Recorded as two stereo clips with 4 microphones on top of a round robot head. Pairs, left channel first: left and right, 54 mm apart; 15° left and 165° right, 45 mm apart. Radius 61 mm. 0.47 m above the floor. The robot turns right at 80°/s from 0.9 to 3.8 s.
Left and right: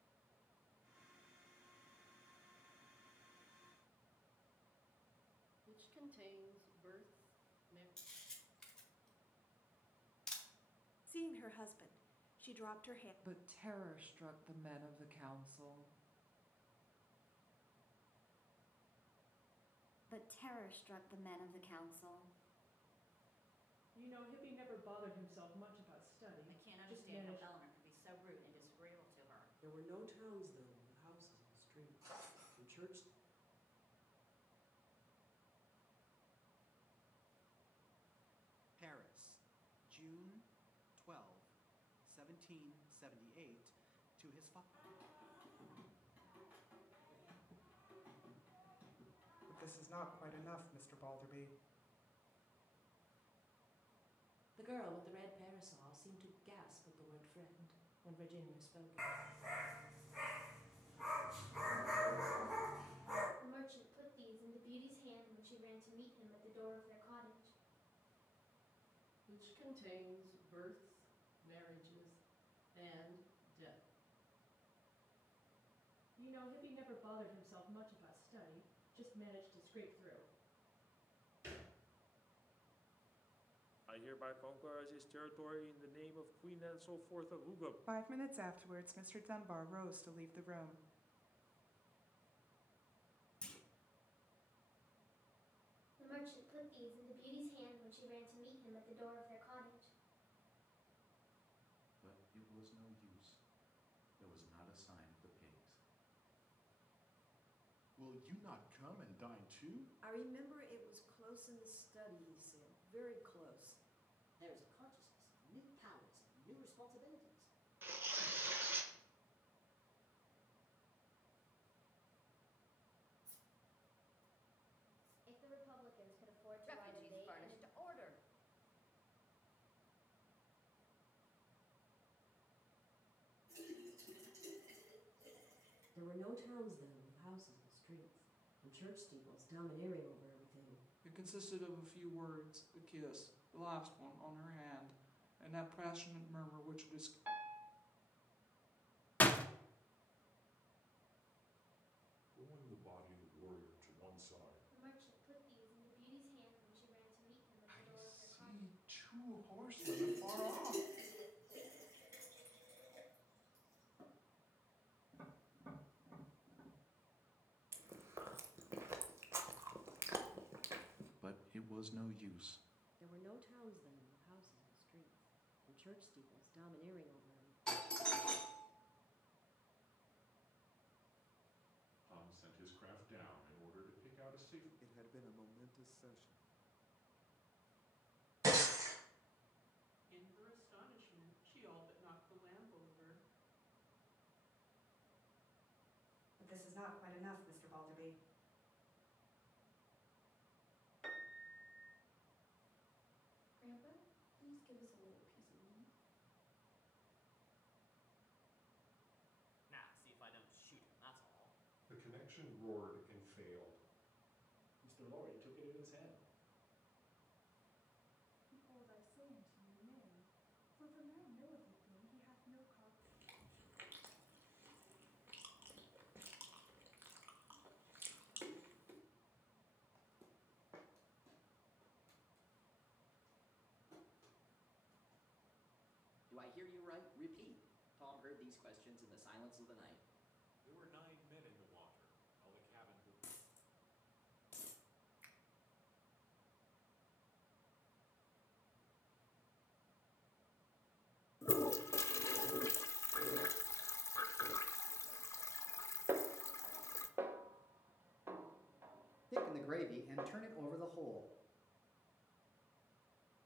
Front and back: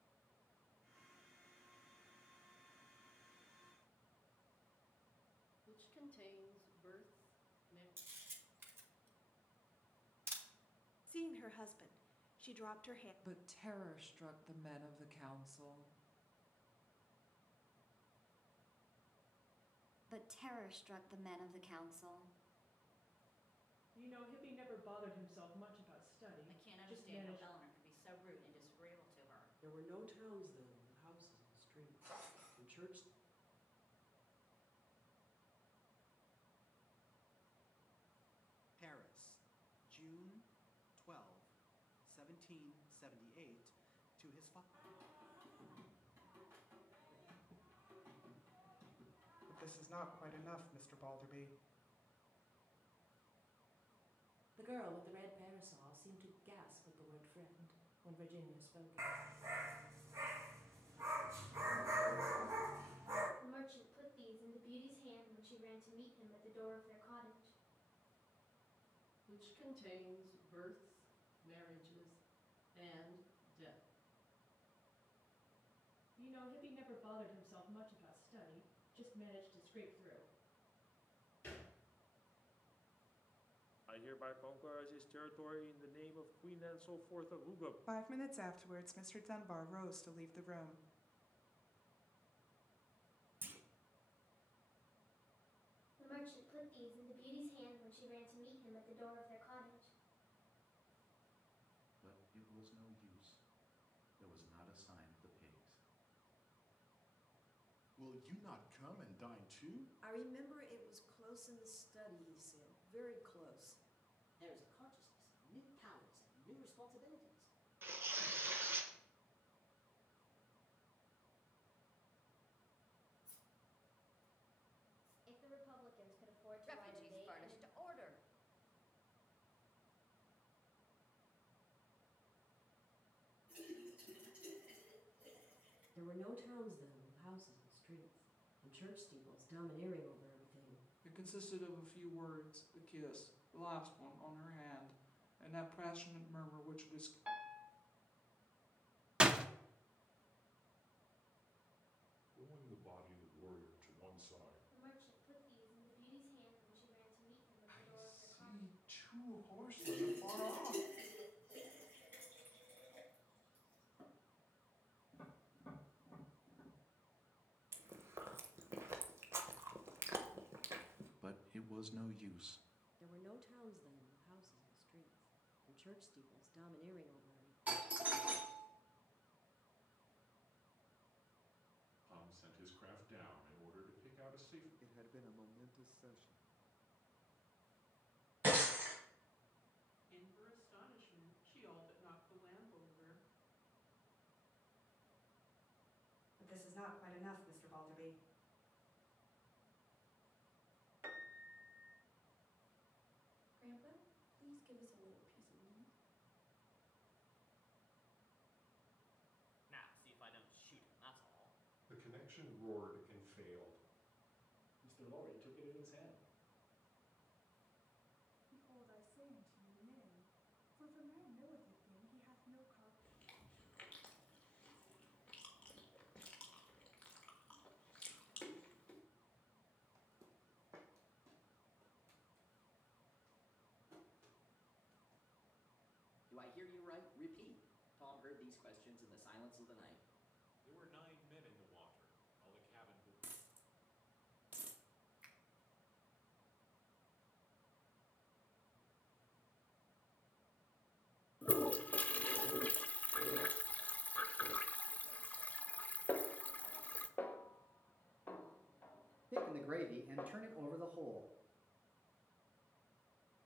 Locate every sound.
5.7 s a woman speaking: 35° right, 1.5 m
8.0 s a camera shutter: 170° left, 1.8 m
11.1 s a woman speaking: 55° left, 0.8 m
13.2 s a woman speaking: 85° right, 0.7 m
20.1 s a woman speaking: 125° left, 1.0 m
23.9 s a woman speaking: 105° right, 1.4 m
26.5 s a woman speaking: 60° right, 1.6 m
29.6 s a woman speaking: 120° right, 1.9 m
32.0 s a drawer: 110° right, 4 m
38.8 s a man speaking: 35° right, 0.8 m
44.7 s singing: 150° right, 3.5 m
49.5 s a woman speaking: 60° left, 1.0 m
54.6 s a woman speaking: 165° right, 1.5 m
59.0 s a dog barking: 175° right, 1.6 m
63.4 s a woman speaking: 85° right, 3 m
69.3 s a woman speaking: 80° right, 5 m
76.2 s a woman speaking: 100° right, 5 m
81.4 s a thud: 45° right, 4 m
83.9 s a man speaking: 10° left, 0.7 m
87.9 s a woman speaking: 60° right, 0.9 m
93.4 s a clunk: 160° left, 0.9 m
96.0 s a woman speaking: 40° right, 3 m
102.0 s a man speaking: 145° right, 1.4 m
108.0 s a man speaking: 75° right, 1.3 m
110.0 s a woman speaking: 90° right, 1.4 m
114.4 s a man speaking: 75° right, 4 m
117.8 s tearing paper: 135° right, 1.2 m
123.2 s keys jangling: 85° right, 5 m
125.3 s a woman speaking: 100° right, 1.3 m
126.7 s a woman speaking: 75° left, 1.3 m
133.5 s a splash: 105° right, 4.5 m
135.9 s a woman speaking: 115° right, 4.5 m
141.0 s a woman speaking: 30° right, 1.5 m
147.3 s a piano: 120° right, 0.9 m
149.2 s a door slam: 135° left, 0.8 m
152.4 s a man speaking: 110° right, 2 m
154.7 s a woman speaking: 40° right, 2.5 m
157.7 s a man speaking: 35° right, 2.5 m
159.8 s a splash: 125° right, 3 m
165.1 s tapping: 60° right, 4.5 m
167.7 s chewing: 135° right, 0.7 m
171.2 s a man speaking: 125° right, 0.8 m
173.0 s a woman speaking: 105° right, 0.8 m
177.7 s a doorbell: 160° left, 1.5 m
182.1 s a man speaking: 150° right, 3 m
184.8 s a man speaking: 165° left, 0.8 m
188.4 s breaking glass: 115° right, 2 m
190.1 s a woman speaking: 50° right, 4 m
196.4 s a woman speaking: 60° right, 5 m
201.0 s a piano: 170° left, 1.3 m
203.6 s a woman speaking: 165° left, 3 m
209.7 s a man speaking: 60° left, 0.9 m
211.9 s a man speaking: 140° right, 3.5 m
214.8 s a man speaking: 55° right, 3.5 m
218.5 s a woman speaking: 160° right, 3.5 m
223.0 s chewing: 50° right, 1.4 m
229.9 s footsteps: 150° right, 1.0 m; by 235.2 s 130° right, 4.5 m
236.3 s a man speaking: 25° right, 1.3 m
240.6 s a man speaking: 90° right, 1.8 m
243.2 s a dropped coin: 150° left, 1.0 m
245.2 s a finger snap: 120° right, 1.4 m
251.4 s a toilet flushing: 65° left, 0.7 m
256.1 s a snare drum: 40° right, 0.6 m
259.3 s a man speaking: 175° right, 1.1 m